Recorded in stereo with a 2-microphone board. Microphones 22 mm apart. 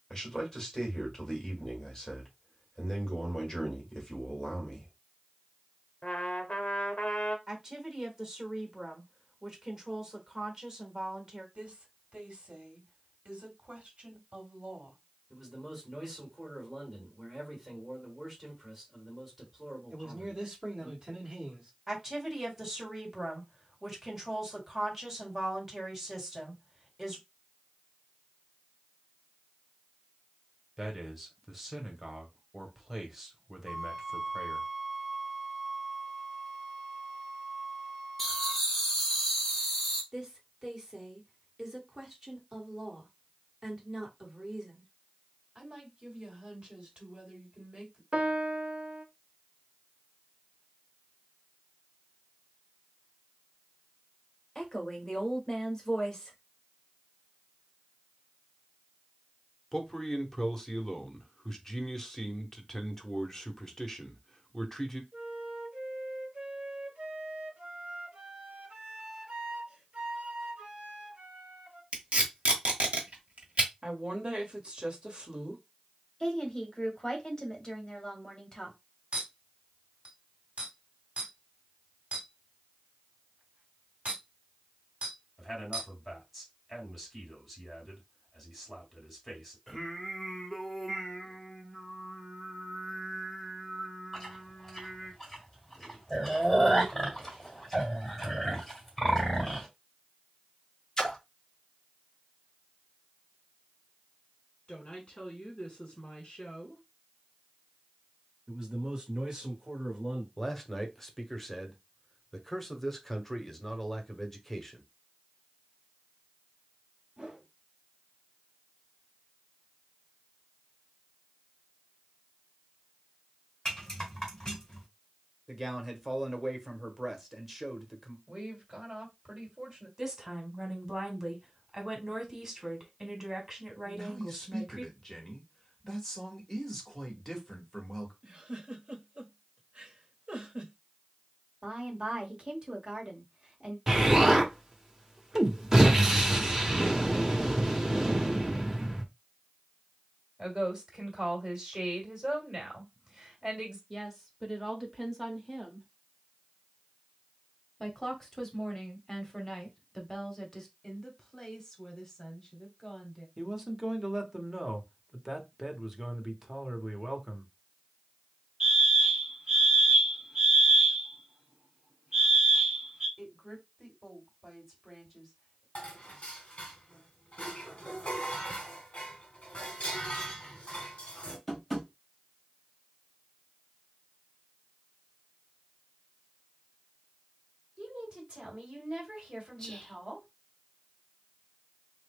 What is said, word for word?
"I should like to stay here till the evening," I said, "and then go on my journey, if you will allow me." Activity of the cerebrum, which controls the conscious and voluntary... This, they say, is a question of law. It was the most noisome quarter of London, where everything wore the worst impress of the most deplorable... It was poverty. Near this spring that Lieutenant Haynes... Activity of the cerebrum, which controls the conscious and voluntary system, is... That is, the synagogue, or place where they met for prayer. This, they say, is a question of law, and not of reason. I might give you a hunch as to whether you can make the... Echoing the old man's voice. Popery and prelacy alone, whose genius seemed to tend towards superstition, were treated... I wonder if it's just a flu. Katie and he grew quite intimate during their long morning talk. "I've had enough of bats and mosquitoes," he added, as he slapped at his face. Don't I tell you this is my show? It was the most noisome quarter of London. Last night, the speaker said, "The curse of this country is not a lack of education." The gown had fallen away from her breast and showed the com- We've gone off pretty fortunate. This time, running blindly, I went northeastward in a direction at right now angles to my pre- it, Jenny. That song is quite different from Welcome. By and by, he came to a garden, and... A ghost can call his shade his own now. And ex- Yes, but it all depends on him. By clocks 'twas morning, and for night, the bells at dis- in the place where the sun should have gone down. He wasn't going to let them know that that bed was going to be tolerably welcome. It gripped the oak by its branches. To tell me you never hear from him at all?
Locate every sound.
0.1 s a man speaking: 15° left (ahead or behind), 1.7 m
6.0 s a trumpet: 50° left (ahead or behind), 0.6 m
7.5 s a woman speaking: 25° right (ahead or behind), 1.3 m
11.6 s a woman speaking: 65° right (ahead or behind), 1.7 m
15.3 s a man speaking: 5° right (ahead or behind), 1.8 m
19.9 s a man speaking: 35° right (ahead or behind), 1.5 m
21.9 s a woman speaking: 20° right (ahead or behind), 1.6 m
30.8 s a man speaking: 5° right (ahead or behind), 1.0 m
33.7 s a flute: centre (ahead or behind), 0.7 m
38.2 s laughter: centre (ahead or behind), 1.5 m
40.1 s a woman speaking: 25° right (ahead or behind), 1.5 m
45.5 s a woman speaking: 45° right (ahead or behind), 2.0 m
48.1 s a piano: 50° right (ahead or behind), 0.7 m
54.5 s a woman speaking: 20° left (ahead or behind), 1.4 m
59.7 s a man speaking: 10° left (ahead or behind), 0.8 m
65.1 s a flute: 65° right (ahead or behind), 1.3 m
71.9 s tape being pulled: 60° right (ahead or behind), 1.2 m
73.8 s a woman speaking: 50° right (ahead or behind), 1.1 m
76.2 s a woman speaking: 25° left (ahead or behind), 1.3 m
79.1 s a clink: 65° right (ahead or behind), 1.7 m
85.4 s a man speaking: 10° right (ahead or behind), 1.8 m
89.7 s singing: 5° left (ahead or behind), 1.8 m
94.1 s chewing: centre (ahead or behind), 2.0 m
101.0 s a splash: 20° left (ahead or behind), 0.9 m
104.7 s a woman speaking: 40° left (ahead or behind), 1.3 m
108.5 s a man speaking: 20° right (ahead or behind), 1.0 m
110.4 s a man speaking: 10° left (ahead or behind), 0.7 m
117.2 s a whoosh: 50° right (ahead or behind), 1.8 m
123.7 s a rattle: 20° left (ahead or behind), 1.9 m
125.5 s a man speaking: 10° right (ahead or behind), 1.0 m
128.3 s a woman speaking: 35° right (ahead or behind), 1.6 m
130.0 s a woman speaking: 20° right (ahead or behind), 1.8 m
133.8 s a man speaking: 5° left (ahead or behind), 1.3 m
138.2 s a giggle: 50° right (ahead or behind), 0.9 m
141.6 s a woman speaking: 50° right (ahead or behind), 1.2 m
143.9 s an explosion: 25° right (ahead or behind), 0.9 m
150.4 s a woman speaking: 35° right (ahead or behind), 1.8 m
153.9 s a woman speaking: 15° right (ahead or behind), 1.0 m
157.8 s a woman speaking: 15° left (ahead or behind), 0.9 m
160.8 s a woman speaking: 25° left (ahead or behind), 1.0 m
163.4 s a man speaking: 20° right (ahead or behind), 0.8 m
168.6 s a fire alarm: 35° right (ahead or behind), 2.5 m
173.2 s a woman speaking: 5° right (ahead or behind), 1.9 m
175.8 s dishes clattering: 50° left (ahead or behind), 1.4 m
181.5 s tapping: 5° left (ahead or behind), 1.0 m
187.8 s a woman speaking: 50° right (ahead or behind), 1.9 m
189.6 s whispering: 15° left (ahead or behind), 0.8 m